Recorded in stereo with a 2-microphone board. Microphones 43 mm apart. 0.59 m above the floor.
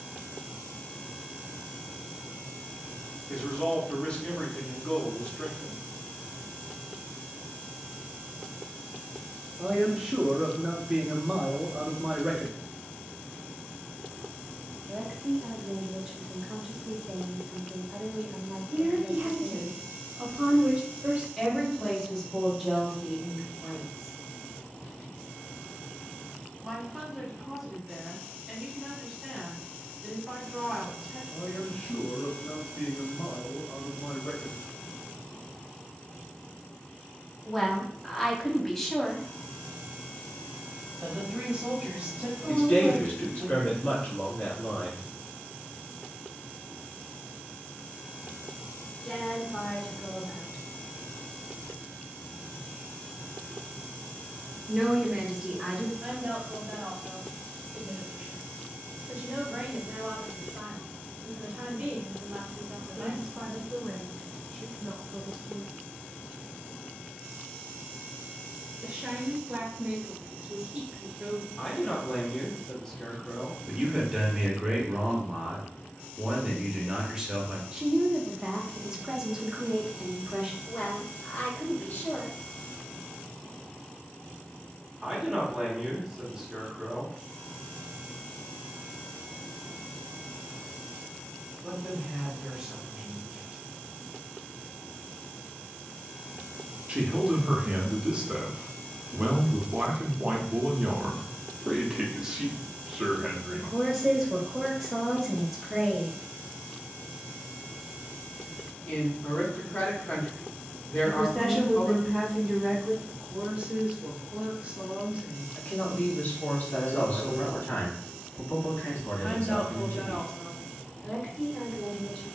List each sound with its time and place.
3.3 s a man speaking: 30° left (ahead or behind), 0.9 m
9.6 s a man speaking: 10° right (ahead or behind), 0.6 m
14.9 s a woman speaking: 20° right (ahead or behind), 0.6 m
18.7 s a woman speaking: 40° right (ahead or behind), 0.9 m
21.4 s a woman speaking: 10° left (ahead or behind), 1.1 m
26.6 s a woman speaking: 10° right (ahead or behind), 0.9 m
31.3 s a man speaking: 40° left (ahead or behind), 1.3 m
37.5 s a woman speaking: 5° left (ahead or behind), 0.7 m
41.0 s a woman speaking: 35° right (ahead or behind), 1.0 m
42.5 s a man speaking: 45° left (ahead or behind), 1.8 m
49.0 s a woman speaking: 5° left (ahead or behind), 0.6 m
54.7 s a woman speaking: 15° right (ahead or behind), 0.6 m
56.0 s a woman speaking: 40° right (ahead or behind), 0.9 m
63.0 s a woman speaking: 5° left (ahead or behind), 1.0 m
68.8 s a woman speaking: 35° right (ahead or behind), 0.7 m
71.6 s a man speaking: 15° left (ahead or behind), 0.6 m
73.7 s a man speaking: 20° right (ahead or behind), 0.8 m
77.7 s a woman speaking: 20° right (ahead or behind), 0.6 m
80.7 s a woman speaking: 55° left (ahead or behind), 1.1 m
85.0 s a man speaking: 10° right (ahead or behind), 1.1 m
91.6 s a man speaking: 20° right (ahead or behind), 1.2 m
96.9 s a man speaking: 30° right (ahead or behind), 0.6 m
101.7 s a man speaking: 20° right (ahead or behind), 0.7 m
103.5 s a woman speaking: 5° right (ahead or behind), 0.6 m
108.9 s a man speaking: 40° left (ahead or behind), 1.0 m
111.0 s a woman speaking: centre (ahead or behind), 0.8 m
113.0 s a woman speaking: 35° right (ahead or behind), 0.8 m
115.5 s a woman speaking: 50° left (ahead or behind), 1.0 m
116.9 s a man speaking: 60° left (ahead or behind), 1.4 m
119.2 s a woman speaking: 15° left (ahead or behind), 0.6 m
121.0 s a woman speaking: 20° left (ahead or behind), 2.0 m